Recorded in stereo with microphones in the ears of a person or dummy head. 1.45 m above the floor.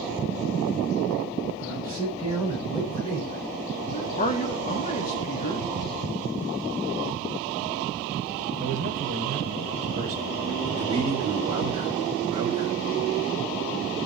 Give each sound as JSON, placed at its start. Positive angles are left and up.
{"t": 1.6, "sound": "a man speaking", "side_deg": 20, "distance_m": 7.0}
{"t": 3.9, "sound": "a man speaking", "side_deg": 40, "distance_m": 1.6}
{"t": 8.6, "sound": "a man speaking", "side_deg": -40, "distance_m": 1.2}
{"t": 10.7, "sound": "a man speaking", "side_deg": -30, "distance_m": 2.5}